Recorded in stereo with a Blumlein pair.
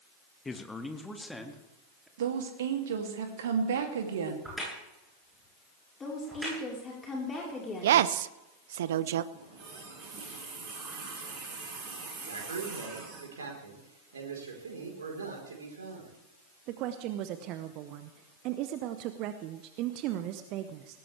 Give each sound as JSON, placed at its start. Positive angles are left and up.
{"t": 0.5, "sound": "a man speaking", "azimuth_deg": 15, "distance_m": 1.5}
{"t": 2.2, "sound": "a woman speaking", "azimuth_deg": -60, "distance_m": 2.5}
{"t": 4.5, "sound": "a crack", "azimuth_deg": -10, "distance_m": 10.0}
{"t": 6.0, "sound": "a woman speaking", "azimuth_deg": 15, "distance_m": 4.0}
{"t": 7.8, "sound": "a woman speaking", "azimuth_deg": -60, "distance_m": 0.7}
{"t": 9.3, "sound": "a running tap", "azimuth_deg": -35, "distance_m": 9.5}
{"t": 12.2, "sound": "a man speaking", "azimuth_deg": -65, "distance_m": 4.0}
{"t": 16.7, "sound": "a woman speaking", "azimuth_deg": -40, "distance_m": 0.9}